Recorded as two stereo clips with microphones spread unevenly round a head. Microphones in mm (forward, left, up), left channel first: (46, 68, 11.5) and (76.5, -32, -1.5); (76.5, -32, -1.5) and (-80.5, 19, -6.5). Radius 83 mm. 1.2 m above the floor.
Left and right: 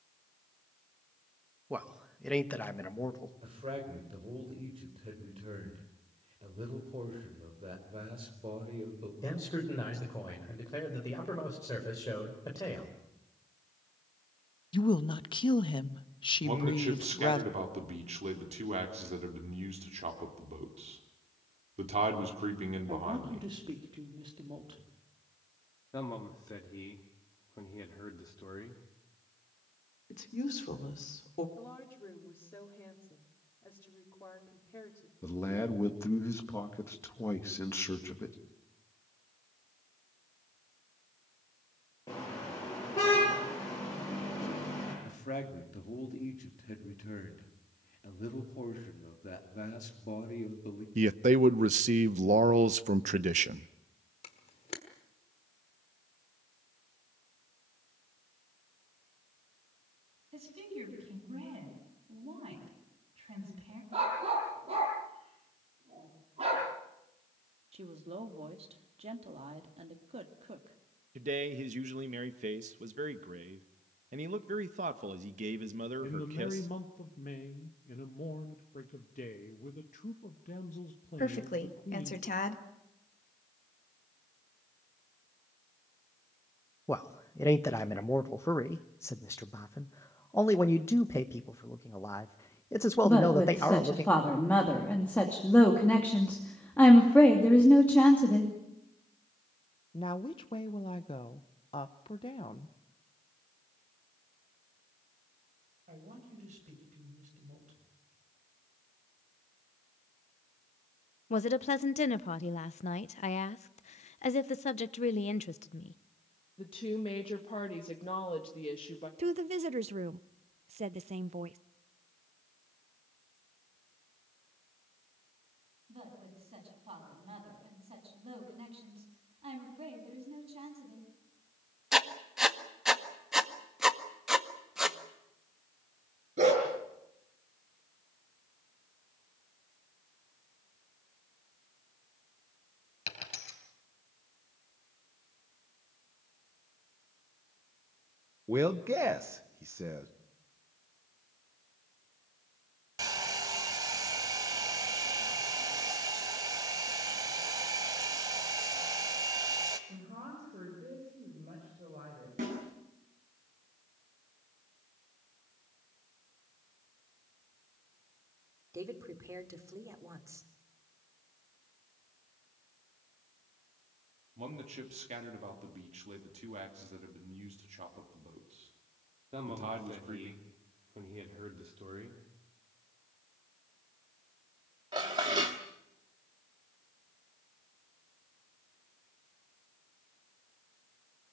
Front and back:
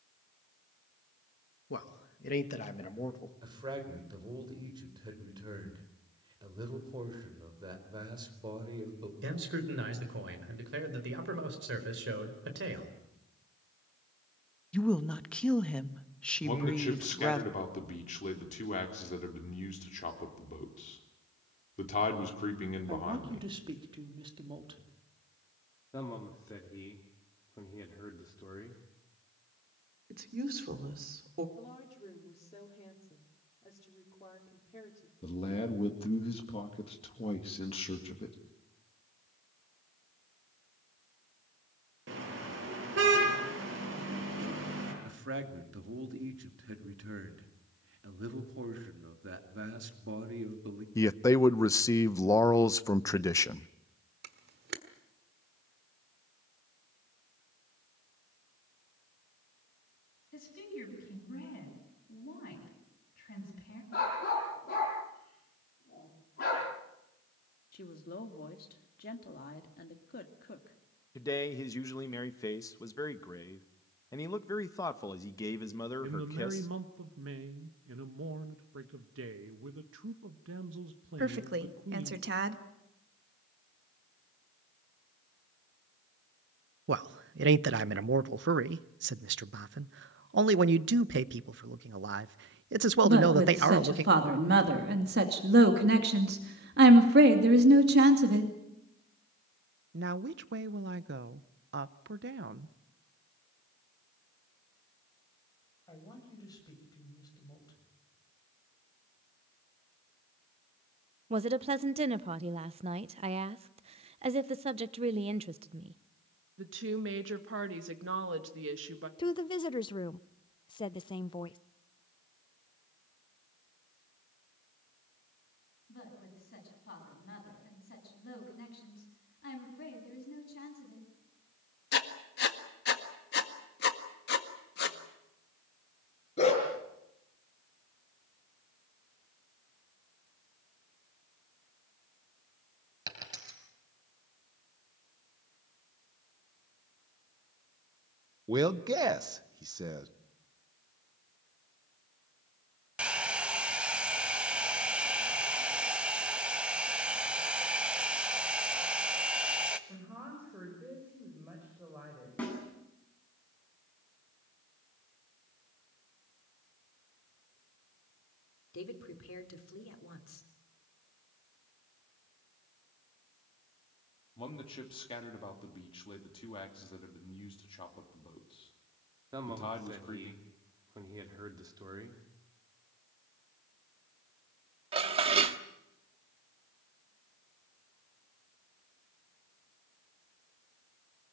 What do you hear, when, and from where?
1.7 s a man speaking: straight ahead, 1.9 m; by 3.3 s 55° left, 2 m
3.4 s a man speaking: 135° right, 4 m
9.2 s a man speaking: straight behind, 4.5 m
14.7 s a woman speaking: 65° left, 1.0 m
16.4 s a man speaking: 65° right, 3.5 m
22.9 s a man speaking: 135° right, 2.5 m
25.9 s a man speaking: 55° left, 2 m
30.1 s a woman speaking: 120° left, 3 m
31.6 s a woman speaking: 50° left, 3.5 m
35.2 s a man speaking: 40° left, 2 m
42.1 s a car horn: straight behind, 9 m
45.0 s a man speaking: 145° left, 3 m
51.0 s a man speaking: 90° right, 0.6 m
54.2 s a camera shutter: 140° left, 1.5 m
60.3 s a woman speaking: 60° right, 10 m
63.9 s a dog barking: 55° right, 9.5 m
67.7 s a woman speaking: 55° right, 2.5 m
71.2 s a man speaking: 90° right, 1.0 m
76.0 s a man speaking: 150° left, 1.1 m
81.2 s a woman speaking: 130° left, 1.7 m
86.9 s a man speaking: 175° right, 0.7 m
93.0 s a woman speaking: 170° right, 2.5 m
99.9 s a woman speaking: 165° left, 0.9 m
105.9 s a man speaking: 85° right, 7 m
111.3 s a woman speaking: 110° left, 0.7 m
116.6 s a woman speaking: 165° left, 2.0 m
119.2 s a woman speaking: 80° right, 0.5 m
125.9 s a woman speaking: 50° right, 8 m
131.9 s writing: 10° left, 1.8 m
136.4 s a dog barking: 70° right, 6 m
143.1 s a dropped coin: 90° left, 5.5 m
148.5 s a man speaking: 135° right, 1.0 m
153.0 s a hair dryer: 115° right, 1.2 m
159.9 s a woman speaking: 120° right, 6 m
162.4 s a snare drum: 100° right, 9 m
168.7 s a woman speaking: 10° right, 3 m
174.4 s a man speaking: 80° right, 3 m
179.3 s a man speaking: 130° right, 2.5 m
184.9 s dishes clattering: 140° right, 1.4 m